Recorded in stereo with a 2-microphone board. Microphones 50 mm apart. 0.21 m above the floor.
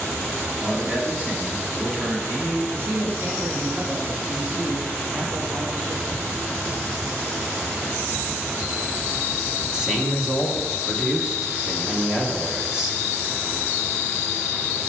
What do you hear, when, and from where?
0.6 s a man speaking: 35° right (ahead or behind), 1.9 m
2.7 s a man speaking: 50° right (ahead or behind), 2.5 m
6.1 s tapping: 15° left (ahead or behind), 0.9 m
9.7 s a man speaking: 15° right (ahead or behind), 1.2 m